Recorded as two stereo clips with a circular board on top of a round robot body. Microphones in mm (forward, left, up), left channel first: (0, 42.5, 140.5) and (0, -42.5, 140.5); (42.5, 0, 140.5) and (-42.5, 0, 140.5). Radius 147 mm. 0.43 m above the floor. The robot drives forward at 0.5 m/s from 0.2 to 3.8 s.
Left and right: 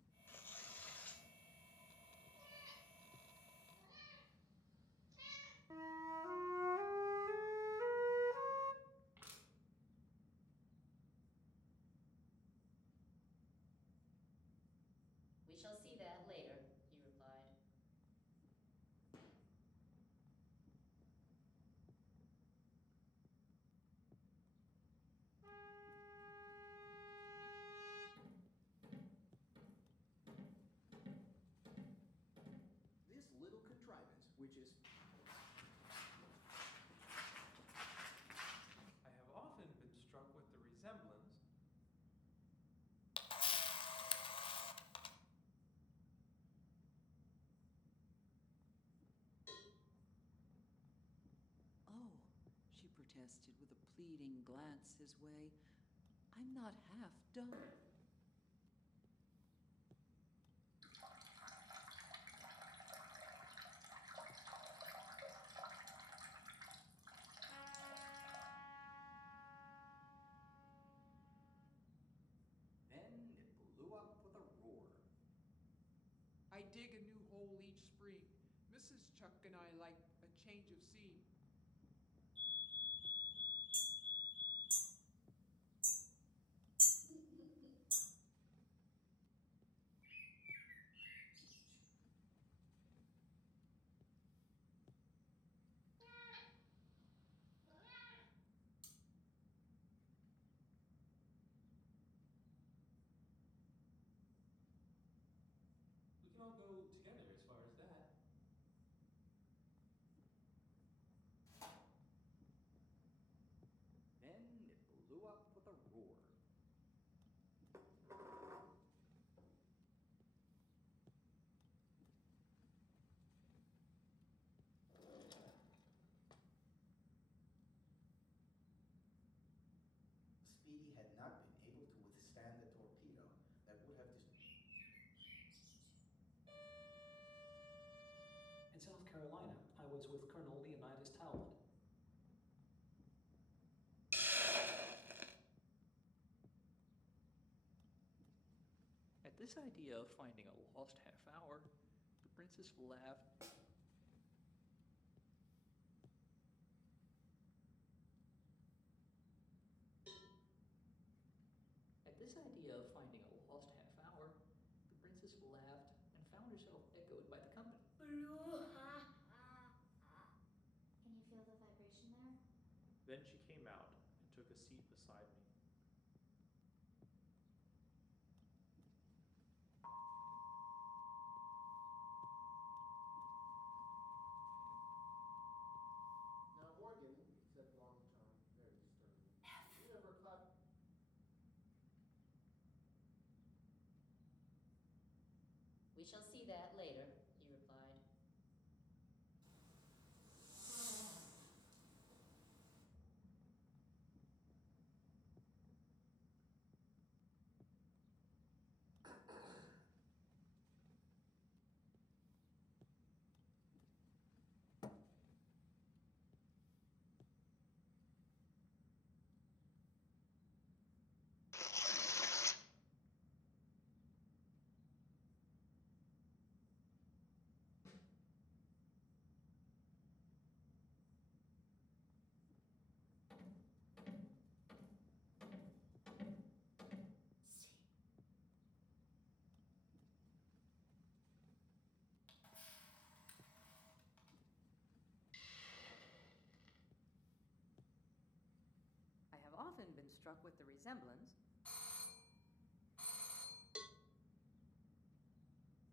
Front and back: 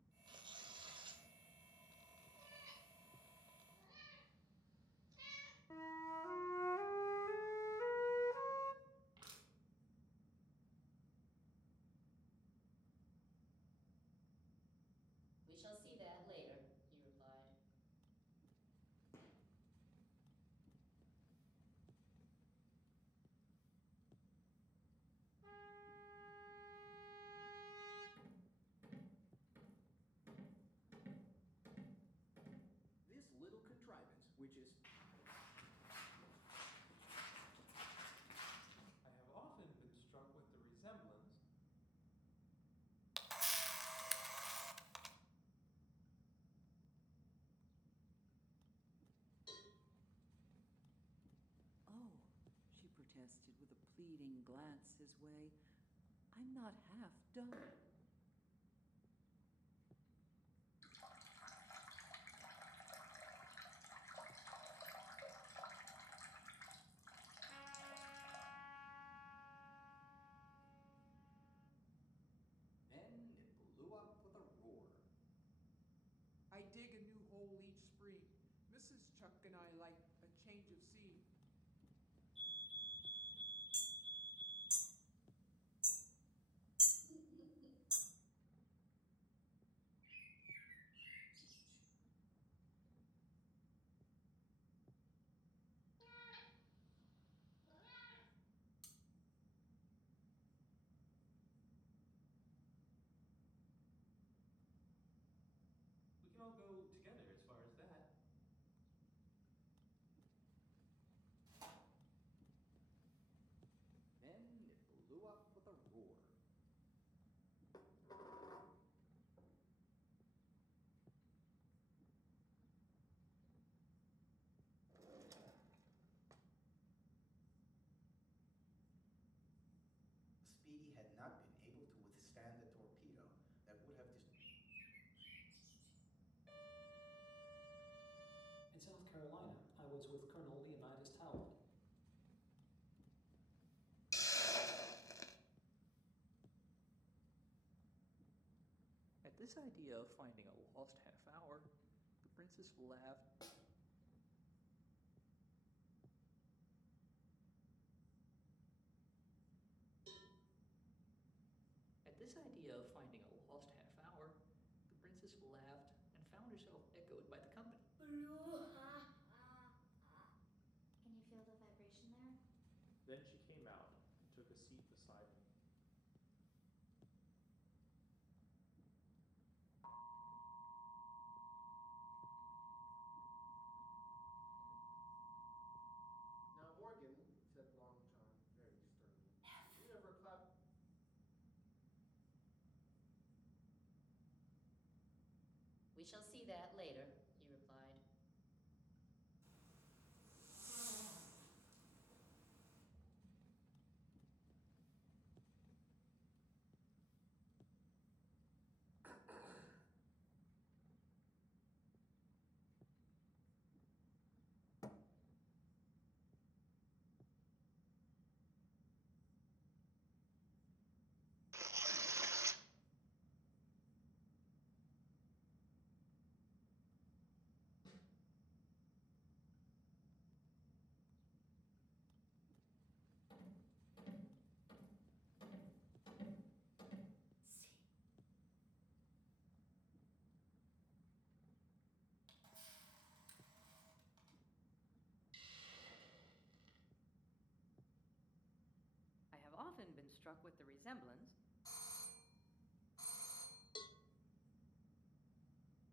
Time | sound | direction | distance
0.3 | tearing paper | 155° left | 1.2 m
2.4 | a cat meowing | 130° right | 6 m
5.7 | a flute | 45° right | 1.1 m
9.2 | crushing | 155° right | 3.5 m
15.5 | a woman speaking | 170° right | 4 m
19.1 | a gunshot | 60° left | 3.5 m
25.4 | a trumpet | 140° right | 7.5 m
28.2 | a rattle | 115° right | 2.5 m
33.0 | a man speaking | 55° left | 1.5 m
34.8 | footsteps | 70° left | 4 m
39.0 | a man speaking | straight ahead | 2.5 m
43.2 | a camera shutter | 95° left | 0.9 m
49.5 | a cowbell | 25° left | 3.5 m
51.9 | a woman speaking | straight behind | 0.7 m
57.5 | a dropped coin | 100° right | 2 m
60.8 | a running tap | 55° right | 1.7 m
67.5 | a trumpet | 100° left | 5 m
72.9 | a man speaking | 30° right | 3.5 m
76.5 | a woman speaking | 165° right | 1.5 m
82.3 | a fire alarm | 85° right | 4 m
83.7 | hammering | 100° right | 7 m
87.1 | laughter | 150° right | 6 m
90.0 | a bird | 165° right | 7.5 m
96.0 | a cat meowing | 45° right | 2 m
98.8 | cutlery clinking | 85° right | 3 m
106.2 | a man speaking | 105° right | 7.5 m
111.5 | tearing paper | 140° left | 6 m
114.2 | a man speaking | 150° right | 1.1 m
117.7 | dishes clattering | 35° right | 1.5 m
119.4 | a thud | 115° left | 6 m
124.9 | a drawer | 125° left | 0.7 m
130.4 | a man speaking | 95° left | 4 m
134.3 | a bird | 120° right | 6.5 m
136.5 | a violin | 95° right | 6.5 m
138.7 | a man speaking | 10° left | 3.5 m
141.3 | a thud | 15° left | 0.6 m
144.1 | a hiss | 30° right | 0.9 m
149.2 | a man speaking | 170° left | 0.9 m
153.4 | a snare drum | 40° right | 1.6 m
160.1 | a cowbell | 165° right | 4.5 m
162.1 | a man speaking | 95° left | 2 m
168.0 | laughter | 170° left | 3.5 m
171.0 | a woman speaking | 80° right | 2.5 m
173.1 | a man speaking | 5° left | 1.3 m
179.8 | an alarm | 25° left | 4.5 m
186.5 | a man speaking | 80° right | 5.5 m
189.4 | whispering | straight behind | 5.5 m
195.9 | a woman speaking | 90° left | 2.5 m
199.4 | a zipper | 120° right | 4 m
202.9 | a splash | 100° right | 0.9 m
209.0 | throat clearing | 110° right | 1.9 m
214.8 | a thud | 50° left | 0.6 m
221.5 | tearing paper | 135° left | 0.7 m
227.8 | a snare drum | 35° left | 4 m
233.3 | a rattle | 10° left | 3.5 m
237.4 | whispering | 115° right | 2.5 m
242.3 | a camera shutter | 160° left | 3.5 m
245.3 | a hiss | 165° left | 1.7 m
249.3 | a man speaking | 65° left | 0.9 m
251.7 | a doorbell | 20° left | 2.0 m
253.8 | a cowbell | 15° right | 0.8 m